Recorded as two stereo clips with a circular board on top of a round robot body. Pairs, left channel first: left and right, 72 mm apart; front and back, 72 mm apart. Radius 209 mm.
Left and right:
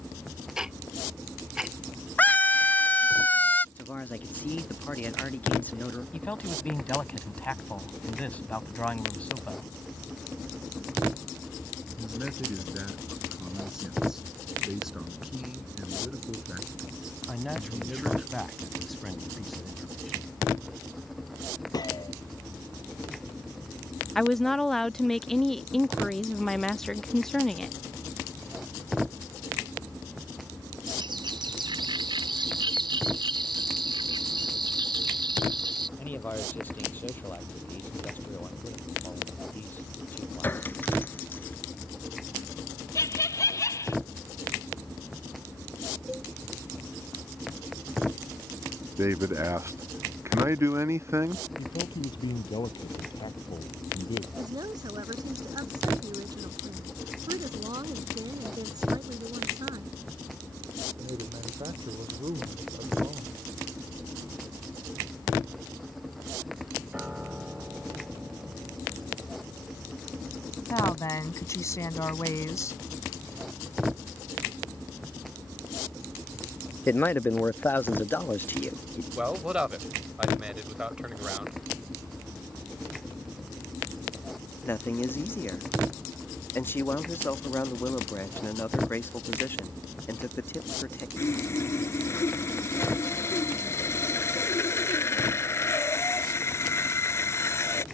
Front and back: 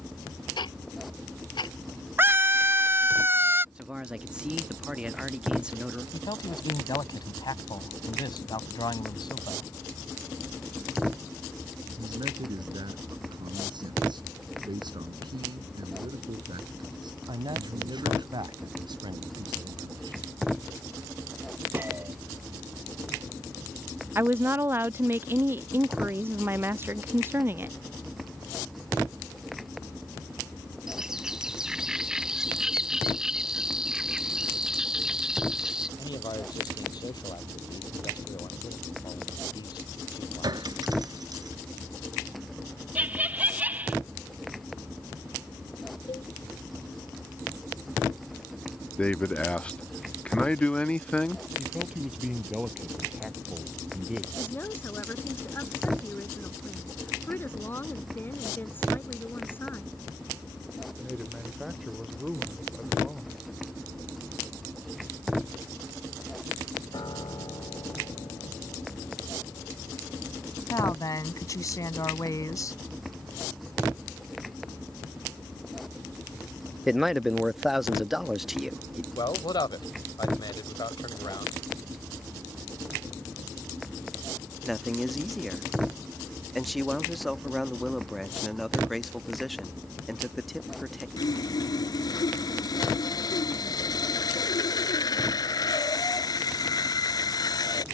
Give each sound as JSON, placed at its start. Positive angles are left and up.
{"t": 0.6, "sound": "ticking", "azimuth_deg": -10}
{"t": 2.2, "sound": "a scream", "azimuth_deg": 140}
{"t": 3.8, "sound": "a man speaking", "azimuth_deg": 120}
{"t": 6.1, "sound": "a man speaking", "azimuth_deg": 20}
{"t": 11.9, "sound": "a man speaking", "azimuth_deg": -175}
{"t": 17.3, "sound": "a man speaking", "azimuth_deg": 180}
{"t": 21.7, "sound": "a gunshot", "azimuth_deg": 120}
{"t": 24.1, "sound": "a woman speaking", "azimuth_deg": 170}
{"t": 30.9, "sound": "a bird", "azimuth_deg": -100}
{"t": 36.0, "sound": "a man speaking", "azimuth_deg": 25}
{"t": 40.4, "sound": "a clink", "azimuth_deg": 155}
{"t": 43.0, "sound": "laughter", "azimuth_deg": 120}
{"t": 46.1, "sound": "a cowbell", "azimuth_deg": 0}
{"t": 49.0, "sound": "a man speaking", "azimuth_deg": -65}
{"t": 51.6, "sound": "a man speaking", "azimuth_deg": 100}
{"t": 54.4, "sound": "a woman speaking", "azimuth_deg": -60}
{"t": 61.0, "sound": "a man speaking", "azimuth_deg": -95}
{"t": 66.9, "sound": "a piano", "azimuth_deg": -15}
{"t": 70.7, "sound": "a woman speaking", "azimuth_deg": 40}
{"t": 76.9, "sound": "a man speaking", "azimuth_deg": 100}
{"t": 79.2, "sound": "a man speaking", "azimuth_deg": -15}
{"t": 84.6, "sound": "a man speaking", "azimuth_deg": 90}
{"t": 91.2, "sound": "sawing", "azimuth_deg": 35}